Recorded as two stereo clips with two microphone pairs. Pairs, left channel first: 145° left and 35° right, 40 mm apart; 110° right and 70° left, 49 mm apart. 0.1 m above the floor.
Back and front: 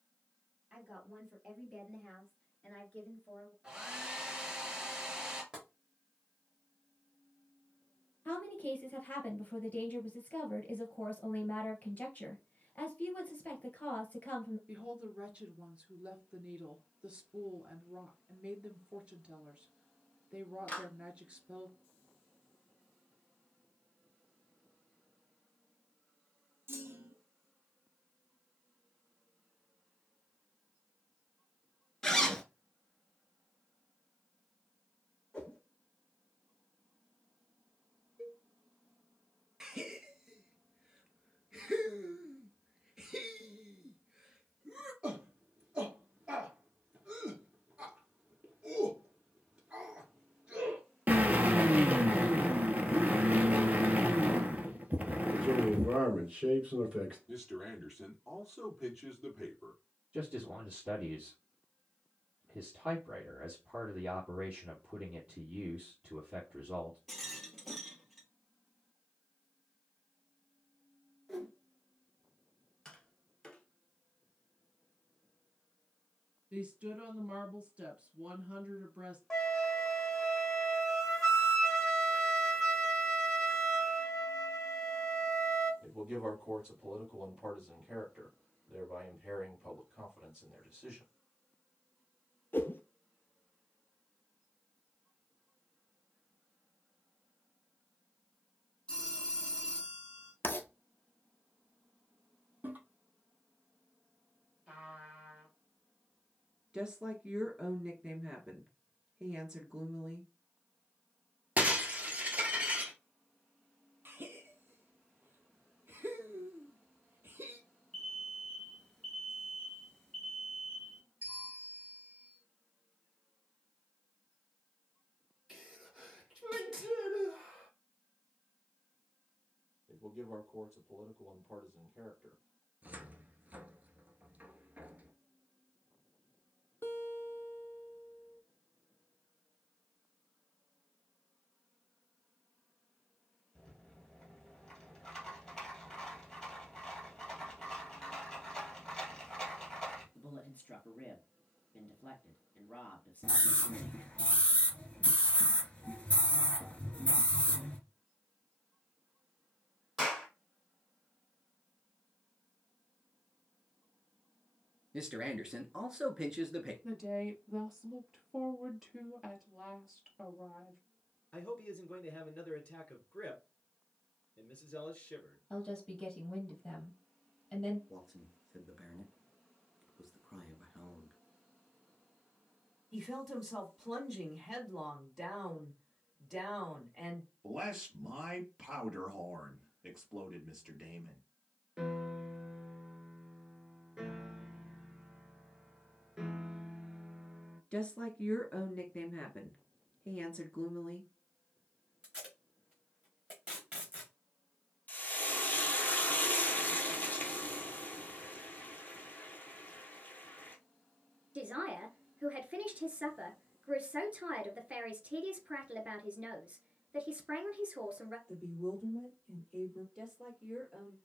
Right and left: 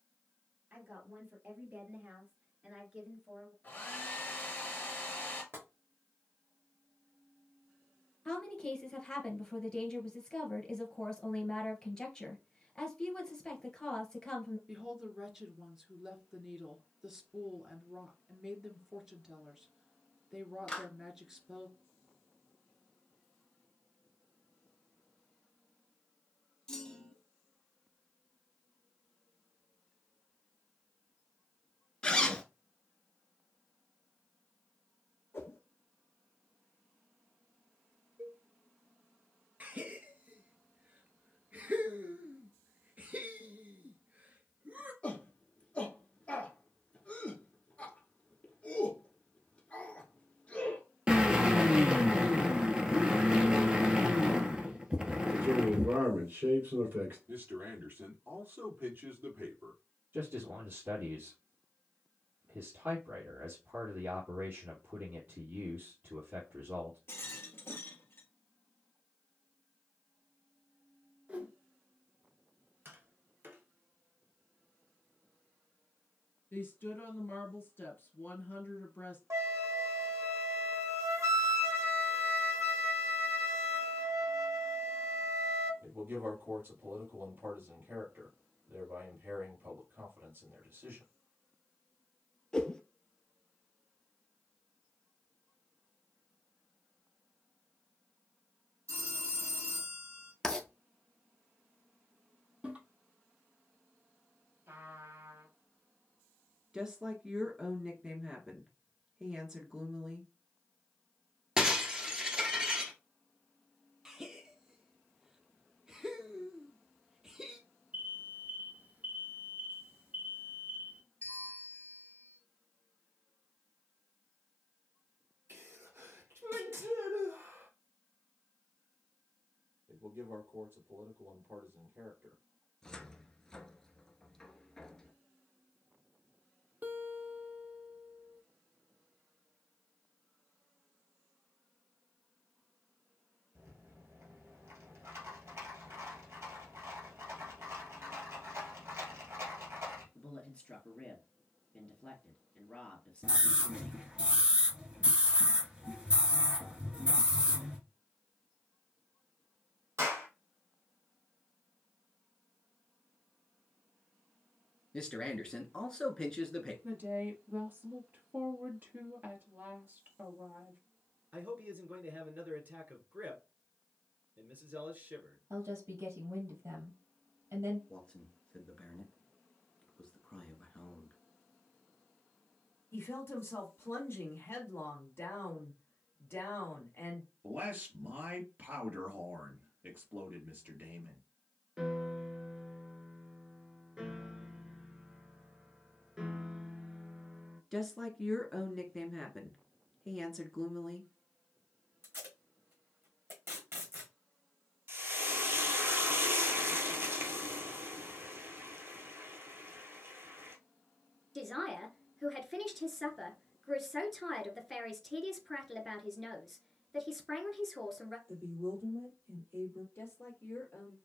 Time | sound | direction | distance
0.7 | a woman speaking | 25° left | 3 m
3.6 | a hair dryer | 95° right | 1.9 m
5.5 | tapping | 35° left | 3 m
8.2 | a woman speaking | 175° right | 1.7 m
14.7 | a woman speaking | straight ahead | 1.3 m
20.7 | a clap | 170° right | 1.8 m
26.7 | a clunk | 30° right | 1.2 m
32.0 | a zipper | 150° right | 0.9 m
35.3 | a whoosh | 145° right | 1.4 m
38.2 | a cowbell | 45° left | 3.5 m
39.6 | a gasp | 35° left | 1.1 m
45.0 | a shout | 75° right | 1.2 m
51.1 | a drill | 5° left | 0.9 m
55.3 | a man speaking | 40° left | 3.5 m
57.3 | a man speaking | 45° left | 2.5 m
60.1 | a man speaking | 30° left | 3 m
67.1 | a rattle | 130° right | 1.4 m
71.3 | a whoosh | 60° left | 1.0 m
72.8 | tapping | 75° left | 1.5 m
76.5 | a woman speaking | 85° right | 1.8 m
79.3 | a flute | 60° left | 1.1 m
85.8 | a man speaking | 35° left | 3 m
92.5 | a whoosh | straight behind | 0.6 m
98.9 | a phone ringing | 70° left | 2 m
100.4 | writing | 175° left | 0.9 m
102.6 | a toilet flushing | 5° left | 0.9 m
104.7 | a trumpet | 35° left | 3.5 m
106.7 | a woman speaking | 5° left | 1.4 m
111.6 | breaking glass | 5° left | 1.2 m
114.0 | a gasp | 5° right | 0.9 m
117.9 | an alarm | 70° left | 0.9 m
121.2 | a bell | 65° right | 0.9 m
125.5 | a sneeze | 40° left | 3 m
129.9 | a man speaking | 45° left | 3 m
132.8 | a cupboard door | 35° right | 0.6 m
136.8 | a guitar | 120° left | 0.8 m
143.6 | a rattle | 65° left | 2 m
150.2 | a man speaking | 165° right | 2 m
153.2 | a scream | 120° left | 1.8 m
160.0 | a clap | 50° left | 4 m
164.9 | a man speaking | 70° right | 1.1 m
166.8 | a woman speaking | 45° left | 1.8 m
171.3 | a man speaking | 95° left | 1.4 m
175.5 | a woman speaking | 65° left | 2.5 m
177.9 | a man speaking | 115° right | 1.2 m
182.9 | a woman speaking | 130° right | 2.5 m
187.4 | a man speaking | 40° left | 1.9 m
191.8 | a piano | 15° left | 0.6 m
197.7 | a woman speaking | 170° left | 1.1 m
202.0 | tape being pulled | 35° left | 3.5 m
204.9 | frying | 100° left | 0.9 m
211.3 | a man speaking | 20° right | 1.2 m
218.3 | a woman speaking | 45° left | 3 m
219.9 | a woman speaking | 120° right | 2 m